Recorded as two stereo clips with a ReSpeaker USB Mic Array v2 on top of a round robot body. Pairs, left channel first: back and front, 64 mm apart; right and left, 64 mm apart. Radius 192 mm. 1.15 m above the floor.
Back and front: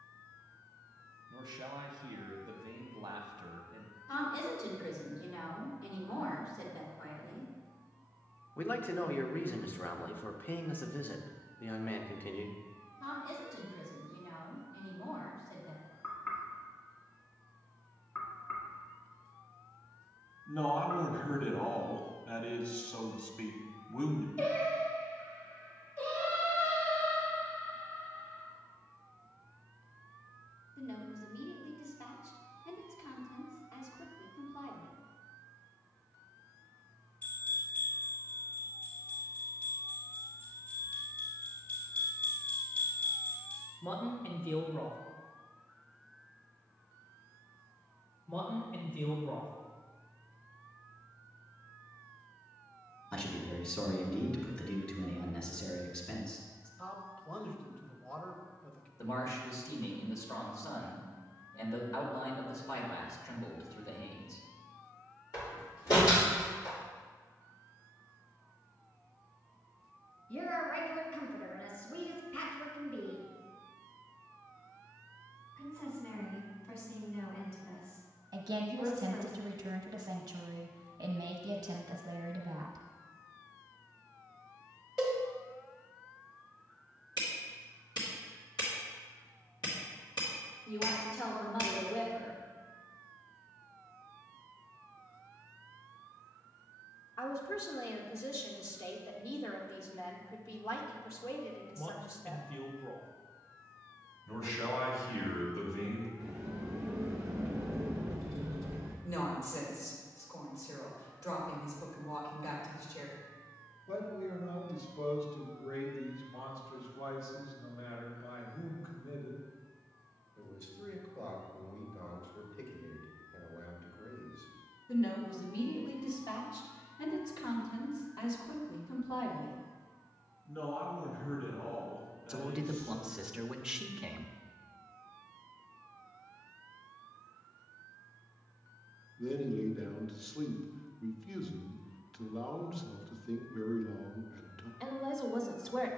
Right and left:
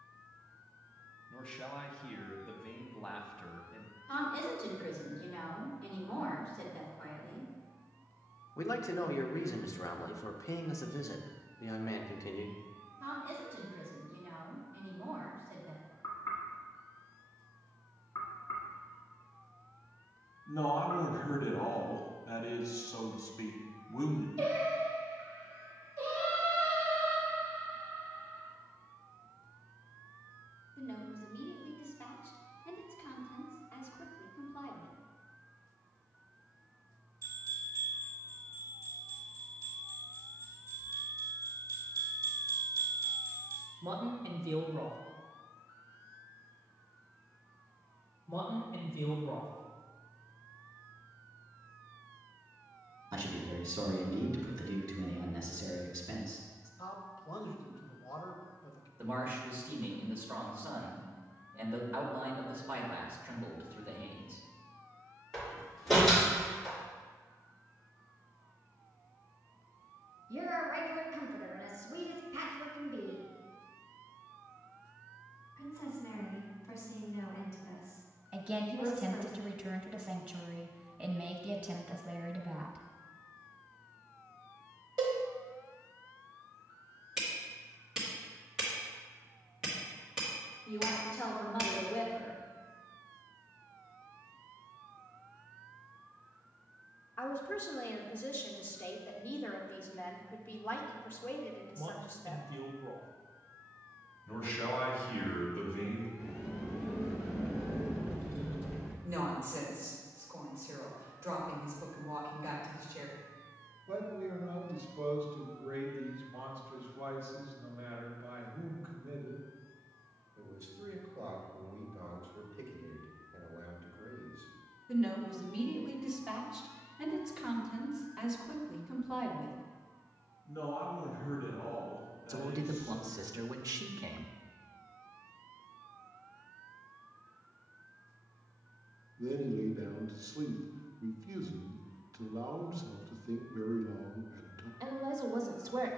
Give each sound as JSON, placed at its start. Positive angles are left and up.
{"t": 1.3, "sound": "a man speaking", "azimuth_deg": -15, "distance_m": 0.6}
{"t": 4.1, "sound": "a woman speaking", "azimuth_deg": -155, "distance_m": 2.0}
{"t": 8.6, "sound": "a man speaking", "azimuth_deg": -120, "distance_m": 0.7}
{"t": 13.0, "sound": "a woman speaking", "azimuth_deg": 145, "distance_m": 1.5}
{"t": 16.0, "sound": "knocking", "azimuth_deg": -120, "distance_m": 1.6}
{"t": 20.5, "sound": "a man speaking", "azimuth_deg": -115, "distance_m": 1.2}
{"t": 24.4, "sound": "singing", "azimuth_deg": 120, "distance_m": 2.5}
{"t": 30.8, "sound": "a woman speaking", "azimuth_deg": -145, "distance_m": 1.3}
{"t": 37.2, "sound": "a bell", "azimuth_deg": 120, "distance_m": 3.0}
{"t": 43.8, "sound": "a man speaking", "azimuth_deg": 120, "distance_m": 0.9}
{"t": 48.3, "sound": "a man speaking", "azimuth_deg": -120, "distance_m": 2.5}
{"t": 53.1, "sound": "a man speaking", "azimuth_deg": 105, "distance_m": 1.5}
{"t": 56.8, "sound": "a man speaking", "azimuth_deg": -110, "distance_m": 0.9}
{"t": 59.0, "sound": "a man speaking", "azimuth_deg": 145, "distance_m": 1.6}
{"t": 65.3, "sound": "a door slam", "azimuth_deg": -175, "distance_m": 2.5}
{"t": 70.3, "sound": "a woman speaking", "azimuth_deg": 120, "distance_m": 2.0}
{"t": 75.6, "sound": "a woman speaking", "azimuth_deg": -135, "distance_m": 2.5}
{"t": 78.3, "sound": "a woman speaking", "azimuth_deg": 20, "distance_m": 0.9}
{"t": 85.0, "sound": "a cowbell", "azimuth_deg": 85, "distance_m": 0.9}
{"t": 87.2, "sound": "hammering", "azimuth_deg": 170, "distance_m": 1.3}
{"t": 90.7, "sound": "a woman speaking", "azimuth_deg": -150, "distance_m": 1.2}
{"t": 97.2, "sound": "a woman speaking", "azimuth_deg": -145, "distance_m": 1.2}
{"t": 101.8, "sound": "a man speaking", "azimuth_deg": 105, "distance_m": 0.9}
{"t": 104.3, "sound": "a man speaking", "azimuth_deg": -150, "distance_m": 2.5}
{"t": 106.2, "sound": "a sliding door", "azimuth_deg": -40, "distance_m": 0.5}
{"t": 109.0, "sound": "a woman speaking", "azimuth_deg": 140, "distance_m": 2.5}
{"t": 113.9, "sound": "a man speaking", "azimuth_deg": 145, "distance_m": 1.5}
{"t": 120.3, "sound": "a man speaking", "azimuth_deg": 130, "distance_m": 1.7}
{"t": 124.9, "sound": "a woman speaking", "azimuth_deg": 170, "distance_m": 1.4}
{"t": 130.4, "sound": "a man speaking", "azimuth_deg": -125, "distance_m": 2.5}
{"t": 132.3, "sound": "a man speaking", "azimuth_deg": 75, "distance_m": 0.7}
{"t": 139.2, "sound": "a man speaking", "azimuth_deg": 95, "distance_m": 0.9}
{"t": 144.8, "sound": "a woman speaking", "azimuth_deg": 100, "distance_m": 1.0}